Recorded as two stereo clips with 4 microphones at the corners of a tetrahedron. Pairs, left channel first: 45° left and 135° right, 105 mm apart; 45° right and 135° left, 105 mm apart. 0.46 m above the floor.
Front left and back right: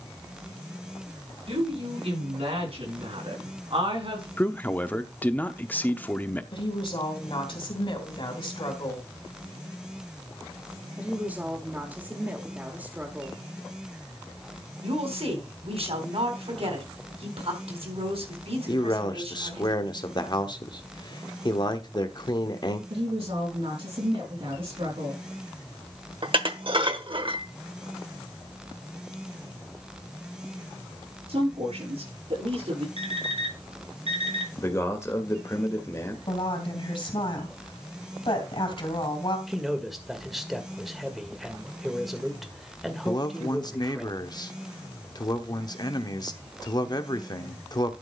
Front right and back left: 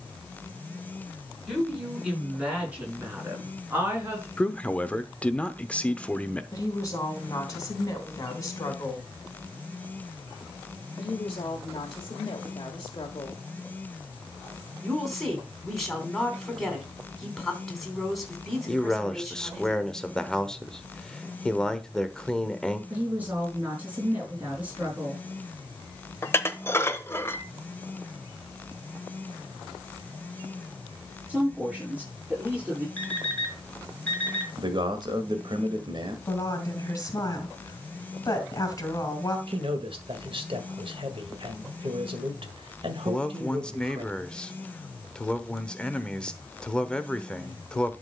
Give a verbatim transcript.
Do you imagine, madam, I have... Drew, however, did not exceed forty minutes. But he resolved not to submit without a struggle. But he resolved not to submit without a struggle. You will see. We shall not forget it. He puffed as he rose with beads of He relished the squareness of the houses. He liked their clean anchor. But he resolved not to submit without a struggle. Some portions, at least of the... The gods of the primitive man? Belonged in her smile. But after all, what... She noticed that his step was heavy and irresolute, and hoped to love one's neighbors, to love one's enemies, to love everything, to love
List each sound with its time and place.
1.5 s a woman speaking: 140° right, 5.5 m; by 4.3 s 160° right, 5.5 m
4.4 s a man speaking: 5° left, 0.7 m
6.5 s a woman speaking: 10° left, 3 m
11.0 s a woman speaking: 70° right, 1.4 m
14.8 s a woman speaking: 135° right, 3.5 m
18.7 s a man speaking: 35° left, 0.9 m
22.9 s a woman speaking: 150° right, 5 m
26.2 s dishes clattering: 110° right, 0.9 m
31.3 s a man speaking: 150° right, 7.5 m
33.0 s an alarm clock: 125° right, 2.5 m
34.6 s a man speaking: 105° left, 1.8 m
36.3 s a woman speaking: 10° left, 3.5 m
39.5 s a man speaking: 135° left, 1.7 m
43.0 s a man speaking: 30° left, 0.9 m